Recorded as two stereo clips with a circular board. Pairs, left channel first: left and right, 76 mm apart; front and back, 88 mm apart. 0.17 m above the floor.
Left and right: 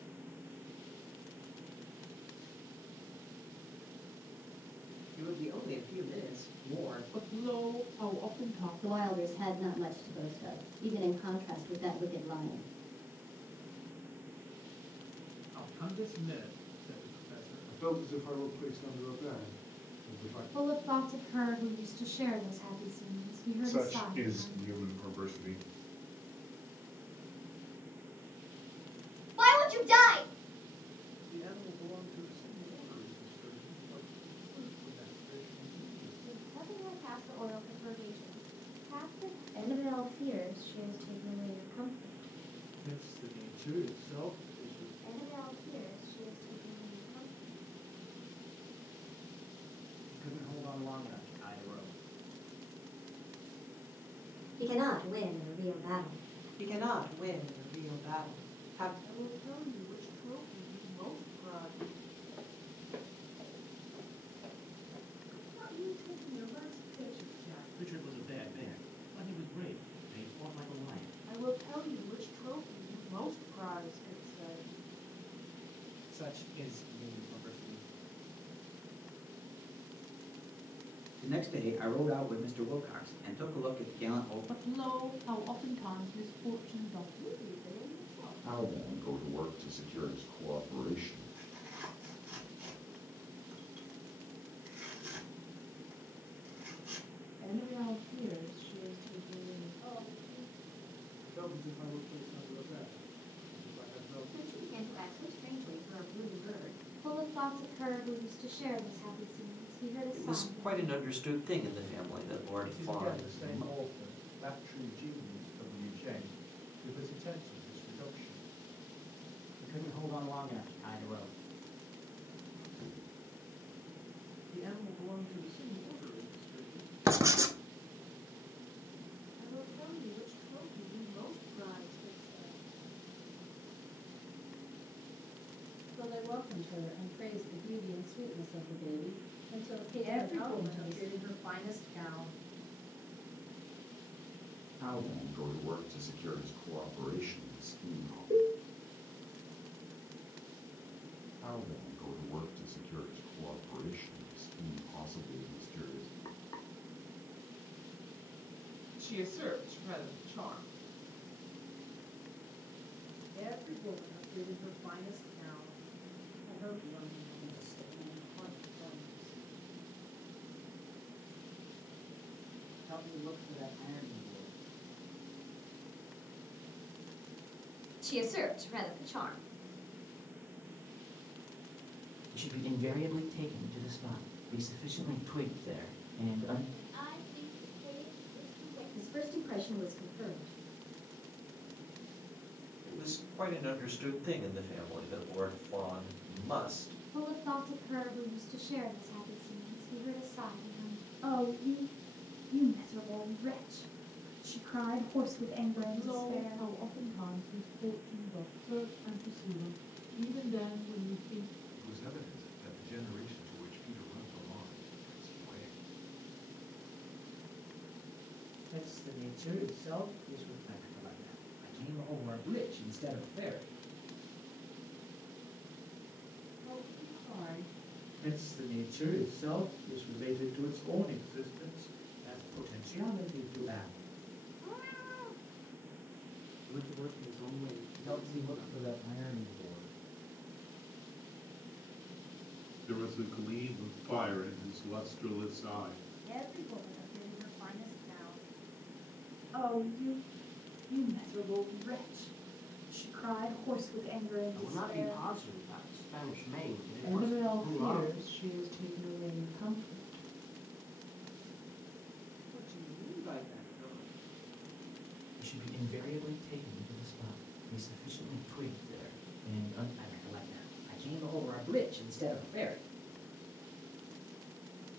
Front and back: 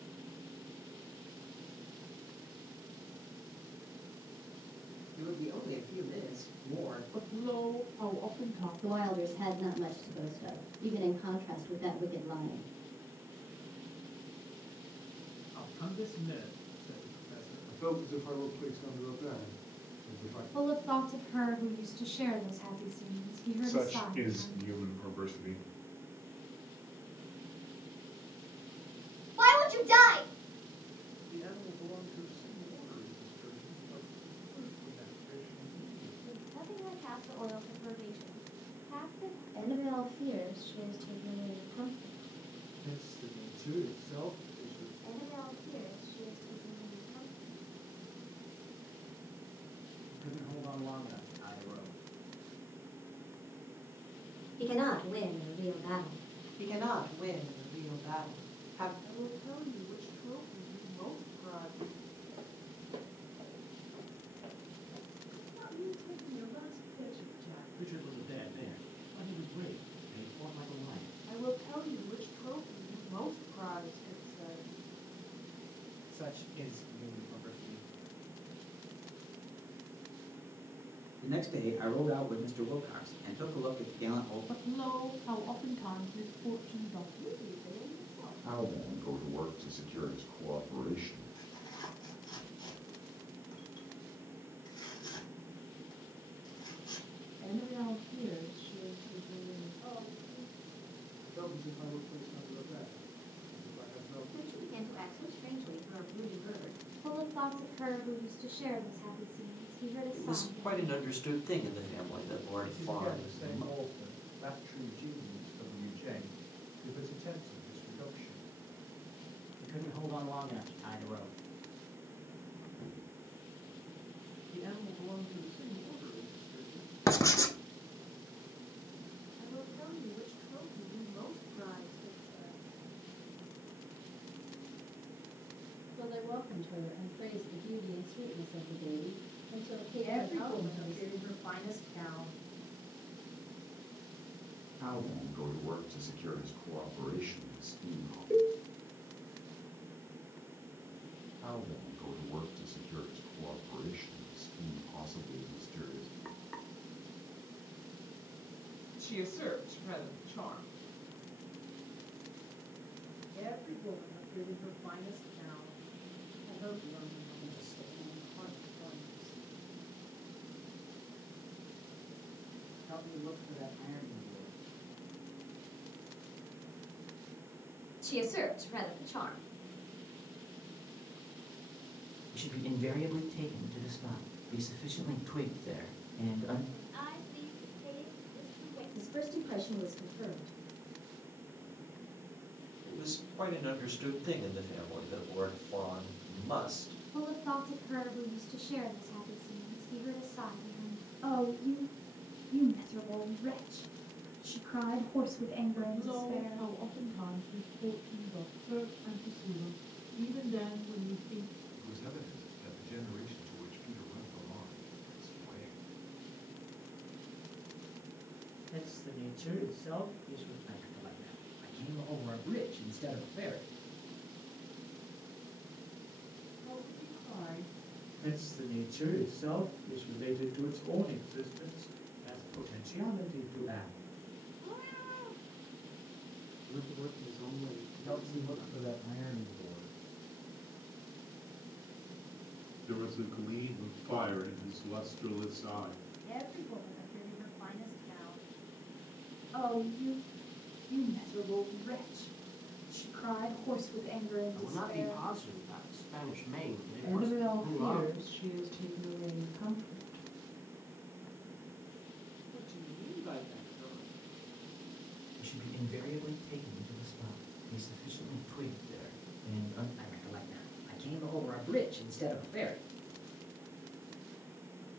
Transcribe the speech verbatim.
It would be only a few minutes more. But low, how often talk? The Wilders had not much to boast of, even in contrast with that wicked lion. I'll come this minute, said the professor. I felt as if I were placed under a ban. Full of thoughts of her who used to share those happy scenes, he heard Such a sigh. Such is human perversity. Why would you die? The animal belonged to the same water as this person, but for masturbation. Nothing like castor oil for purgation. Castor, Annabelle fears she is taking away your comfort. That's the name too itself. Annabelle fears she is taking away your comfort. Couldn't hold on long enough to tie the rope. He cannot win in a real battle. He cannot win in a real battle. Have I will tell you which trophy he's most proud of. Not you taking your last picture, Jack. Richard was a bad man, but he was brave, and he fought like a lion. I will tell you which trophy he's most proud of, it said. Such is human perversity. The next day, I rode out with Mister Wilcox and took a look at the gallant old... But lo, how oftentimes misfortune doth lead you to yourself. I'll go to work to secure his cooperation. Annabelle fears she is taking in... Oh, I felt as if I were placed under a ban. Richard began to act so strangely for a broody bird. Full of thoughts of her who used to share those happy scenes. He heard a sigh. It was quite an understood thing in the family that Lord Farr... This is again the same author, that true genius, W. James, with his attempt at this reduction. He couldn't hold on long enough to tie the rope. The animal belonged to the same order as this person. I will tell you which trophy you most prize, it said. So they welcomed her and praised the beauty and sweetness of the baby. Until every woman appeared in her finest gown. I'll go to work to secure his cooperation in the scheme. I'll go to work to secure his cooperation in the scheme, possibly mysterious. She asserts rather than charmed. Every woman appeared in her finest gown. I hope you don't mean to stick in the heart of flames. Help me look for that iron needle. She asserts rather than charmed. We should be invariably taken to the spot, be sufficiently twigged there, and un... I think his first impression was confirmed. It was quite an understood thing in the family that Lord Fawn must. Full of thoughts of her who used to share those happy scenes, he heard a sigh behind. Oh, you, you miserable wretch! She cried, hoarse with anger and despair. How oftentimes misfortune doth search and pursue them, even then when you think... It was evident that the generation to which Peter went belonged was sway. That's the nature itself is respectful like that. I came over a bridge instead of a ferry. How could you cry? Hence the nature itself is related to its own existence as potentiality to act. He went to work in his own way. Helps him look for that iron board. There was a gleam of fire in his lustreless eye. Every woman appeared in her finest gown. Oh, you, you miserable wretch! She cried, hoarse with anger and despair. I will not be positive about the Spanish maid, but it was... Annabelle fears she is taking away your comfort. What do you mean by that, girl? You should be invariably taken to the spot, be sufficiently twigged there, and un I recollect now. I came over a bridge instead of a ferry.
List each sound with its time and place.
5.2 s a man speaking: 140° right, 1.9 m
7.1 s a woman speaking: 170° right, 2.0 m
8.8 s a woman speaking: 130° right, 3 m
15.5 s a man speaking: 25° right, 1.8 m
17.7 s a man speaking: 35° left, 1.1 m
20.5 s a woman speaking: 90° right, 1.6 m
23.6 s a man speaking: 85° right, 2.0 m
29.4 s a shout: 150° right, 1.3 m
31.3 s a man speaking: 100° right, 2 m
36.5 s a woman speaking: 95° right, 1.3 m
39.5 s a woman speaking: 150° right, 2.0 m
42.8 s a man speaking: 150° right, 1.8 m
45.0 s a woman speaking: 45° left, 1.3 m
50.1 s a man speaking: 175° right, 1.6 m
54.6 s a woman speaking: 65° right, 1.9 m
56.6 s a woman speaking: 130° right, 1.7 m
59.0 s a woman speaking: 85° right, 1.9 m
61.8 s footsteps: 165° left, 1.1 m; by 65.1 s 110° right, 2.5 m
65.3 s a woman speaking: 175° right, 2.0 m
67.8 s a man speaking: 175° left, 1.9 m
71.3 s a woman speaking: 35° right, 1.2 m
76.1 s a man speaking: 120° right, 1.8 m
81.2 s a man speaking: 150° right, 1.6 m
84.5 s a woman speaking: 25° right, 1.1 m
87.1 s a woman speaking: 105° right, 1.5 m
88.4 s a man speaking: 135° right, 1.4 m
91.3 s tearing paper: 25° right, 1.1 m
97.4 s a woman speaking: 105° right, 2 m
99.8 s a woman speaking: 120° right, 2.5 m
101.2 s a man speaking: 140° right, 2.5 m
104.3 s a woman speaking: 125° right, 1.9 m
107.0 s a woman speaking: 145° right, 1.1 m
110.1 s a man speaking: 25° right, 1.3 m
112.6 s a man speaking: 130° right, 2.5 m
119.6 s a man speaking: 115° left, 1.1 m
122.5 s a squeak: 165° left, 1.4 m
124.5 s a man speaking: 155° right, 1.1 m
127.1 s writing: 45° right, 0.6 m
129.4 s a woman speaking: 105° right, 1.9 m
136.0 s a woman speaking: straight behind, 2 m
140.0 s a woman speaking: 15° right, 1.8 m
144.8 s a man speaking: 120° right, 1.8 m
148.3 s a cowbell: 110° right, 2.5 m
151.4 s a man speaking: 115° left, 1.0 m
156.2 s frying: 85° left, 0.6 m
159.0 s a woman speaking: 45° right, 2 m
163.3 s a woman speaking: 115° right, 3 m
166.5 s a woman speaking: 140° right, 2.5 m
172.9 s a man speaking: 130° right, 3 m
178.0 s a woman speaking: 5° right, 1.4 m
182.3 s a man speaking: 90° right, 2 m
186.7 s a woman speaking: 115° right, 2.5 m
188.9 s a woman speaking: 160° right, 2.5 m
192.8 s a man speaking: 140° right, 2.5 m
197.1 s a woman speaking: 85° right, 1.9 m
201.2 s a woman speaking: 105° right, 2.5 m
205.8 s a woman speaking: 115° left, 1.2 m
211.8 s a man speaking: 115° right, 1.7 m
218.7 s a man speaking: 85° right, 1.8 m
220.7 s a man speaking: 105° right, 2.5 m
226.6 s a woman speaking: 50° right, 2.5 m
228.2 s a man speaking: 135° right, 3 m
234.6 s a cat meowing: 175° right, 1.4 m
236.7 s a man speaking: 175° right, 2.0 m
238.0 s a man speaking: 55° left, 1.6 m
242.9 s a man speaking: 175° right, 2 m
246.2 s a woman speaking: 45° right, 1.1 m
249.5 s a woman speaking: 40° right, 2.5 m
254.6 s a man speaking: 75° left, 1.2 m
257.0 s a woman speaking: 125° right, 2.5 m
262.5 s a woman speaking: 95° right, 2.0 m
265.4 s a man speaking: 110° right, 3 m
270.0 s a man speaking: 85° right, 2.5 m